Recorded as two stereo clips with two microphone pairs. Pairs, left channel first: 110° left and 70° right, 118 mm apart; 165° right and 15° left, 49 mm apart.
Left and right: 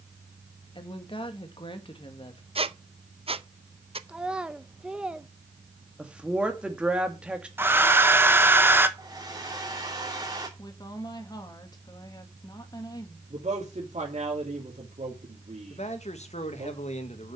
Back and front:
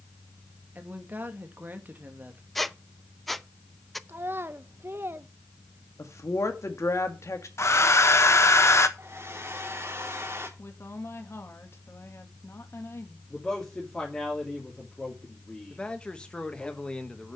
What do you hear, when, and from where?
0.8 s a woman speaking: 65° left, 2.0 m
2.5 s a squeak: 75° right, 0.6 m
4.1 s a child speaking: 10° left, 0.6 m
6.0 s a woman speaking: 150° right, 1.9 m
7.6 s a hair dryer: 140° right, 1.2 m
9.0 s a hair dryer: 15° right, 3 m
10.6 s a woman speaking: 165° left, 2 m
13.3 s a man speaking: 95° right, 2.5 m
15.7 s a man speaking: 125° left, 1.8 m